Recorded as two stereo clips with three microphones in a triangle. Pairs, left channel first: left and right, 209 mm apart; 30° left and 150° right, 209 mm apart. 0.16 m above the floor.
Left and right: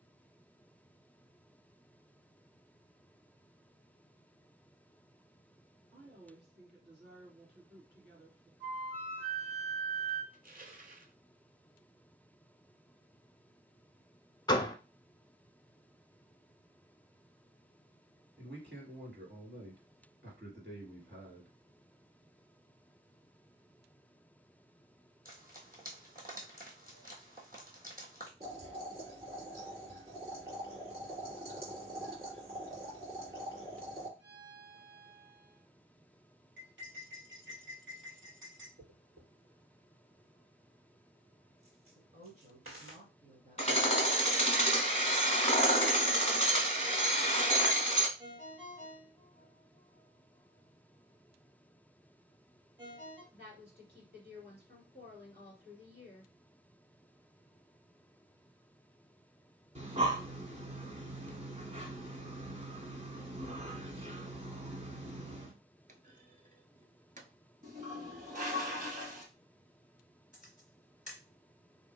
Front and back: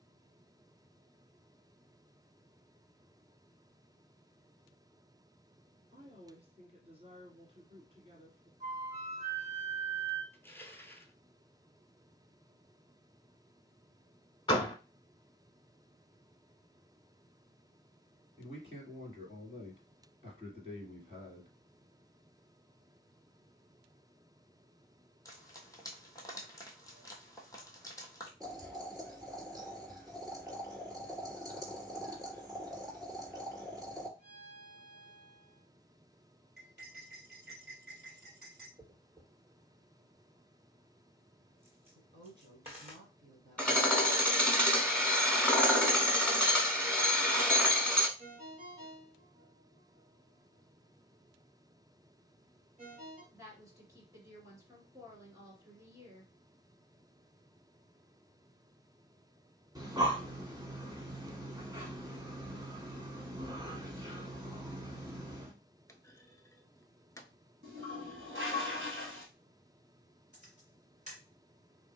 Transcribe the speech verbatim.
I always think it desirable to group together. We can't wander all night after the day we've had. Ojo does not feel that way. That was to keep the dear ones from quarreling all through the year.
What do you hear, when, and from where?
5.9 s a woman speaking: 95° right, 2.5 m
8.6 s a flute: 115° right, 2.0 m
10.3 s crushing: 50° right, 0.5 m
14.5 s a door slam: 55° left, 0.7 m
18.4 s a man speaking: 90° right, 2.5 m
25.2 s frying: 45° right, 1.2 m
28.4 s boiling: 85° right, 2.5 m
34.2 s a violin: 125° right, 2 m
36.6 s cutlery clinking: 115° right, 1.9 m
38.8 s a dropped coin: 85° right, 2 m
42.0 s a woman speaking: 140° right, 2 m
43.6 s hammering: 110° left, 0.8 m
48.2 s a ringtone: 95° right, 2 m
53.3 s a woman speaking: 80° right, 2.5 m
59.8 s breathing: 95° right, 1.3 m
65.9 s a clunk: 45° right, 0.6 m
67.6 s a toilet flushing: 140° right, 1.5 m
70.3 s a camera shutter: 115° right, 2 m